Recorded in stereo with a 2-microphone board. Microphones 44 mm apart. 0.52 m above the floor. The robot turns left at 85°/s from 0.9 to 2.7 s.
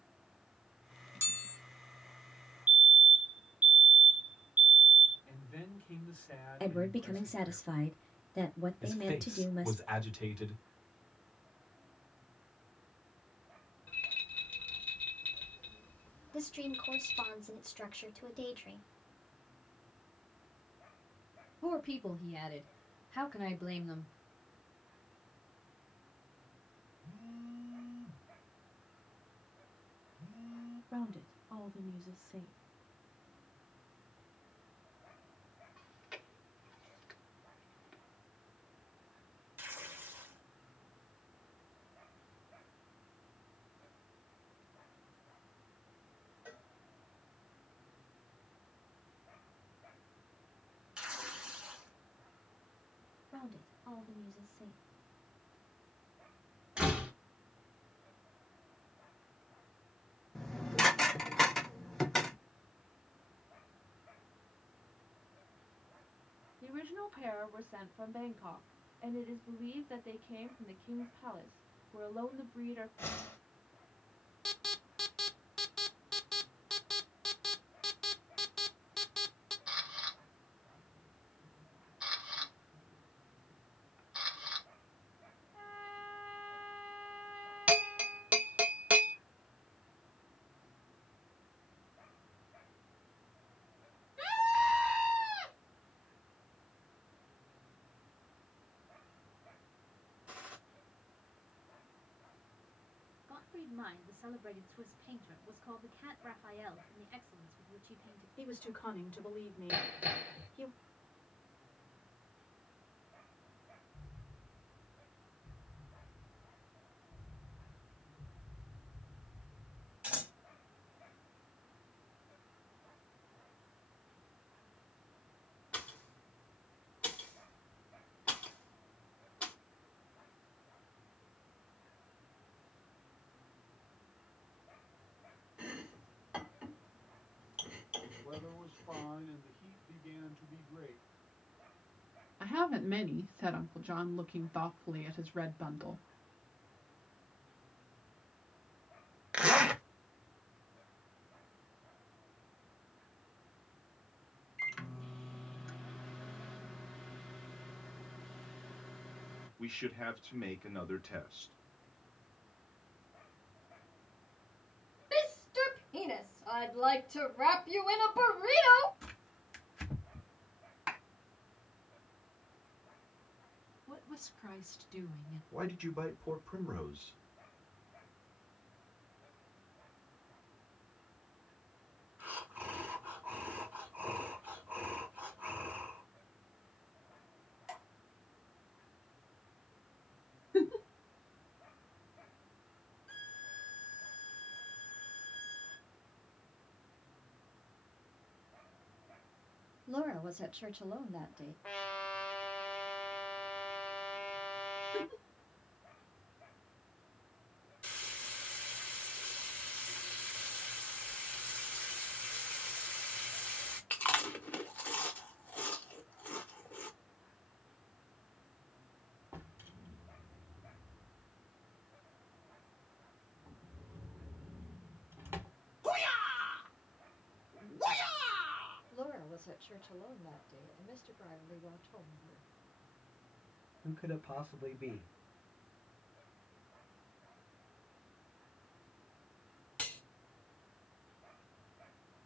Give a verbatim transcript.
Edward, becoming satisfied that what they His meant to do must... was agitated. This dream corresponds in its structure to a daydream. Poor people, he added. How can I blame them? Round it, all the muses sing. Round it, all the muses sing. The original pair were sent from Bangkok, and it is believed that they came from the king's palace, where alone the breed are found. Gottfried Mind, the celebrated Swiss painter, was called the Cat Raphael from the excellence with which he painted. He was too cunning to believe me. He... The weather was fine and the heat began to be great. I haven't many, said Uncle John, looking thoughtfully at his red bundle. We should have to make another test. Mister Penis, I'd like to wrap you in a burrito! What was Christ doing? Why did you bite poor Primrose? Laura was at church alone that day. At church alone that day, and Mister Brierly walked home with her. Who could it possibly be?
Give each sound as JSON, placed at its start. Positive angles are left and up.
{"t": 1.2, "sound": "a chime", "azimuth_deg": 70, "distance_m": 0.9}
{"t": 2.7, "sound": "a fire alarm", "side_deg": -25, "distance_m": 2.0}
{"t": 5.3, "sound": "a man speaking", "side_deg": 30, "distance_m": 1.5}
{"t": 6.6, "sound": "a woman speaking", "side_deg": 0, "distance_m": 0.7}
{"t": 8.8, "sound": "a man speaking", "side_deg": -20, "distance_m": 1.6}
{"t": 13.9, "sound": "a rattle", "side_deg": 45, "distance_m": 0.8}
{"t": 16.3, "sound": "a woman speaking", "side_deg": 15, "distance_m": 1.2}
{"t": 21.6, "sound": "a woman speaking", "side_deg": 15, "distance_m": 1.1}
{"t": 27.0, "sound": "a phone buzzing", "side_deg": -50, "distance_m": 1.3}
{"t": 30.9, "sound": "a woman speaking", "side_deg": -15, "distance_m": 0.7}
{"t": 35.8, "sound": "chewing", "side_deg": -10, "distance_m": 0.8}
{"t": 39.6, "sound": "tearing paper", "side_deg": -60, "distance_m": 0.6}
{"t": 46.5, "sound": "a cowbell", "side_deg": -40, "distance_m": 1.7}
{"t": 51.0, "sound": "tearing paper", "side_deg": -20, "distance_m": 0.8}
{"t": 53.3, "sound": "a woman speaking", "side_deg": 5, "distance_m": 0.8}
{"t": 56.8, "sound": "a door slam", "side_deg": -25, "distance_m": 1.0}
{"t": 60.4, "sound": "dishes clattering", "side_deg": 10, "distance_m": 0.5}
{"t": 66.6, "sound": "a woman speaking", "side_deg": -40, "distance_m": 0.8}
{"t": 73.0, "sound": "a whoosh", "side_deg": 85, "distance_m": 0.7}
{"t": 74.5, "sound": "an alarm", "side_deg": 10, "distance_m": 0.5}
{"t": 79.7, "sound": "a camera shutter", "side_deg": -20, "distance_m": 0.9}
{"t": 85.5, "sound": "a trumpet", "side_deg": -25, "distance_m": 1.5}
{"t": 87.7, "sound": "a bell", "side_deg": -35, "distance_m": 0.6}
{"t": 94.2, "sound": "a scream", "side_deg": -20, "distance_m": 1.7}
{"t": 100.3, "sound": "a gunshot", "side_deg": -30, "distance_m": 1.2}
{"t": 103.3, "sound": "a woman speaking", "side_deg": -50, "distance_m": 1.0}
{"t": 108.4, "sound": "a woman speaking", "side_deg": 35, "distance_m": 1.2}
{"t": 109.7, "sound": "hammering", "side_deg": -40, "distance_m": 1.2}
{"t": 113.9, "sound": "an explosion", "side_deg": 30, "distance_m": 1.7}
{"t": 120.0, "sound": "scissors", "side_deg": -35, "distance_m": 1.3}
{"t": 125.7, "sound": "a pop", "side_deg": 30, "distance_m": 1.1}
{"t": 135.6, "sound": "chopping", "side_deg": -25, "distance_m": 1.5}
{"t": 138.1, "sound": "a man speaking", "side_deg": -10, "distance_m": 1.4}
{"t": 142.4, "sound": "a woman speaking", "side_deg": -35, "distance_m": 0.9}
{"t": 149.3, "sound": "a zipper", "side_deg": -25, "distance_m": 0.7}
{"t": 154.6, "sound": "a microwave", "side_deg": 5, "distance_m": 0.6}
{"t": 159.6, "sound": "a man speaking", "side_deg": -15, "distance_m": 1.0}
{"t": 165.1, "sound": "a shout", "side_deg": 5, "distance_m": 0.9}
{"t": 169.0, "sound": "tearing paper", "side_deg": 5, "distance_m": 1.0}
{"t": 170.9, "sound": "a clap", "side_deg": -25, "distance_m": 1.4}
{"t": 173.9, "sound": "a woman speaking", "side_deg": 15, "distance_m": 1.5}
{"t": 175.5, "sound": "a man speaking", "side_deg": -20, "distance_m": 1.7}
{"t": 182.2, "sound": "breathing", "side_deg": -45, "distance_m": 1.6}
{"t": 187.7, "sound": "dripping", "side_deg": -10, "distance_m": 1.5}
{"t": 190.5, "sound": "a giggle", "side_deg": 55, "distance_m": 0.8}
{"t": 193.1, "sound": "a violin", "side_deg": 30, "distance_m": 1.2}
{"t": 199.9, "sound": "a woman speaking", "side_deg": -25, "distance_m": 0.8}
{"t": 201.6, "sound": "a trumpet", "side_deg": 25, "distance_m": 0.5}
{"t": 204.9, "sound": "a giggle", "side_deg": 5, "distance_m": 1.1}
{"t": 207.8, "sound": "frying", "side_deg": 30, "distance_m": 1.2}
{"t": 213.9, "sound": "chewing", "side_deg": 45, "distance_m": 0.6}
{"t": 219.3, "sound": "a drawer", "side_deg": -80, "distance_m": 0.9}
{"t": 225.8, "sound": "a shout", "side_deg": -15, "distance_m": 1.0}
{"t": 228.9, "sound": "a woman speaking", "side_deg": 30, "distance_m": 0.8}
{"t": 233.8, "sound": "a man speaking", "side_deg": -40, "distance_m": 1.8}
{"t": 239.8, "sound": "cutlery clinking", "side_deg": 40, "distance_m": 0.8}